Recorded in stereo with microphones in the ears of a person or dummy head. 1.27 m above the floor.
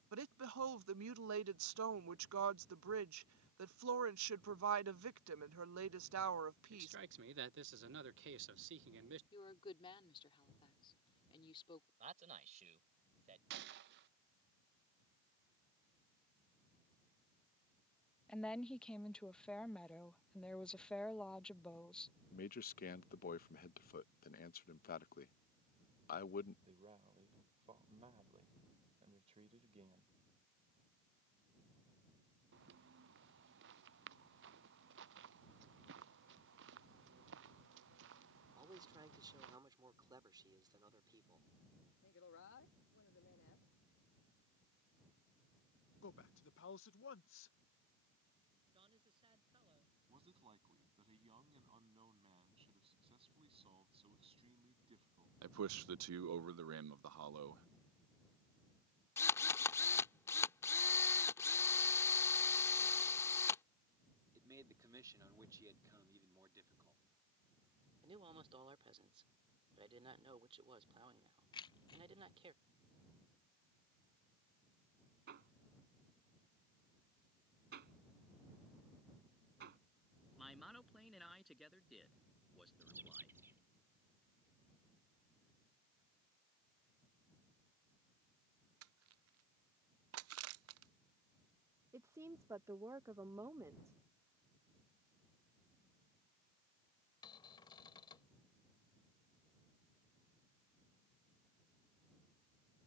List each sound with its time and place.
0.1 s a woman speaking: 80° right
6.7 s a man speaking: 60° right (ahead or behind)
9.3 s a woman speaking: 30° left (ahead or behind)
12.0 s a man speaking: 35° right (ahead or behind)
13.5 s a gunshot: 55° right (ahead or behind)
18.3 s a woman speaking: 5° left (ahead or behind)
22.3 s a man speaking: 40° left (ahead or behind)
26.6 s a man speaking: 30° right (ahead or behind)
32.5 s footsteps: 60° right (ahead or behind); by 39.6 s 65° right (ahead or behind)
38.6 s a man speaking: 20° right (ahead or behind)
42.0 s a woman speaking: 70° left (ahead or behind)
46.0 s a man speaking: 55° left (ahead or behind)
48.7 s a woman speaking: 25° right (ahead or behind)
50.1 s a man speaking: 30° right (ahead or behind)
55.4 s a man speaking: 85° right
59.2 s a drill: 15° left (ahead or behind)
64.3 s a man speaking: 15° right (ahead or behind)
68.0 s a man speaking: 25° right (ahead or behind)
71.5 s keys jangling: 20° left (ahead or behind)
75.3 s hammering: 55° right (ahead or behind)
80.4 s a man speaking: 5° left (ahead or behind)
82.8 s a bird: 10° right (ahead or behind)
88.8 s crushing: 70° right (ahead or behind)
91.9 s a woman speaking: 15° right (ahead or behind)
97.2 s a cupboard door: 25° left (ahead or behind)